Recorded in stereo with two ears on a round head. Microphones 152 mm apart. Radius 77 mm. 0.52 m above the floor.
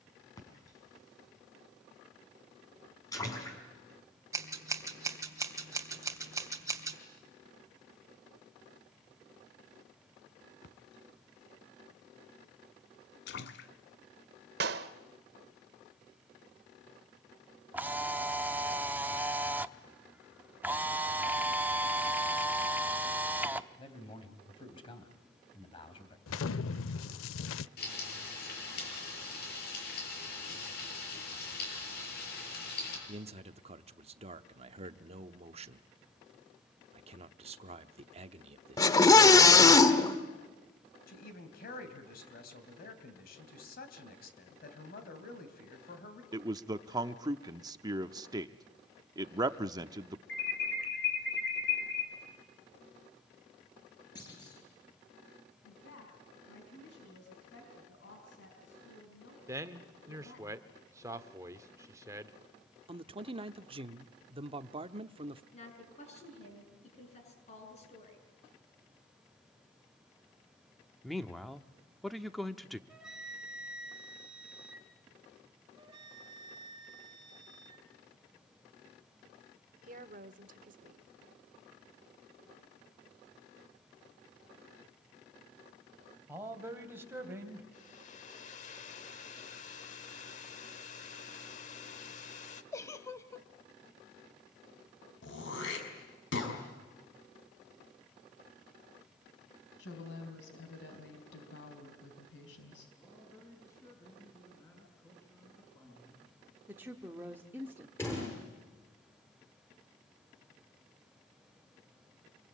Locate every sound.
0.4 s a splash: 20° left (ahead or behind), 5 m
4.3 s scissors: 20° right (ahead or behind), 3 m
10.6 s a splash: 70° left (ahead or behind), 1.3 m
14.6 s a clap: 60° right (ahead or behind), 1.2 m
17.7 s a camera shutter: 10° right (ahead or behind), 0.7 m
23.8 s a man speaking: 30° left (ahead or behind), 3.5 m
26.3 s an explosion: 80° left, 0.5 m
27.8 s frying: 65° left (ahead or behind), 8.5 m
33.1 s a man speaking: 35° right (ahead or behind), 0.8 m
38.8 s a scream: 20° left (ahead or behind), 1.6 m
41.1 s a man speaking: 60° left (ahead or behind), 3 m
46.3 s a man speaking: 20° right (ahead or behind), 0.7 m
50.3 s an alarm: 65° left (ahead or behind), 4.5 m
54.1 s a clunk: 25° left (ahead or behind), 8.5 m
55.6 s a woman speaking: 75° left (ahead or behind), 4 m
59.5 s a man speaking: 15° right (ahead or behind), 1.1 m
62.9 s a man speaking: 30° right (ahead or behind), 0.8 m
65.5 s a woman speaking: 40° left (ahead or behind), 8 m
71.0 s a man speaking: centre (ahead or behind), 0.9 m
72.9 s a flute: 5° right (ahead or behind), 2 m
75.8 s a flute: 20° right (ahead or behind), 3 m
79.8 s a woman speaking: 50° right (ahead or behind), 1.5 m
86.3 s a man speaking: 15° right (ahead or behind), 3.5 m
87.7 s a hair dryer: 40° left (ahead or behind), 1.5 m
92.7 s a giggle: 15° left (ahead or behind), 1.1 m
95.2 s throat clearing: 75° left (ahead or behind), 5.5 m
99.8 s a woman speaking: 75° left (ahead or behind), 4.5 m
103.0 s a man speaking: 15° left (ahead or behind), 5.5 m
106.7 s a woman speaking: 15° right (ahead or behind), 1.2 m
108.0 s a door slam: 15° left (ahead or behind), 8 m